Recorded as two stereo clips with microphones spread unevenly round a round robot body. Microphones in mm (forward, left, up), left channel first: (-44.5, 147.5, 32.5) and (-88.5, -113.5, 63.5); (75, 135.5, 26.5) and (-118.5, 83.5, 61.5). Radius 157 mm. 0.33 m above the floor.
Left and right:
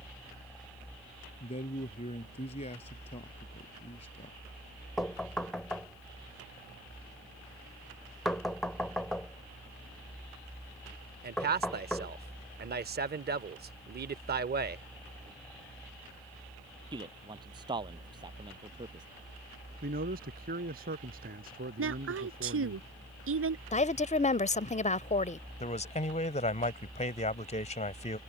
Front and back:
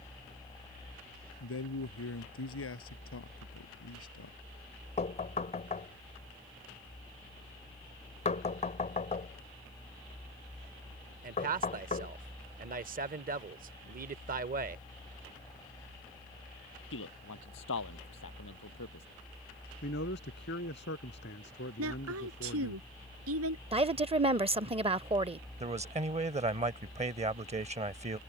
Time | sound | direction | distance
1.4 | a man speaking | 10° left | ?
5.0 | knocking | straight ahead | ?
11.2 | a man speaking | 135° right | ?
16.9 | a man speaking | 25° right | ?
19.8 | a man speaking | 35° right | ?
21.8 | a woman speaking | 140° right | ?
23.7 | a woman speaking | 130° left | ?
25.6 | a man speaking | 135° left | ?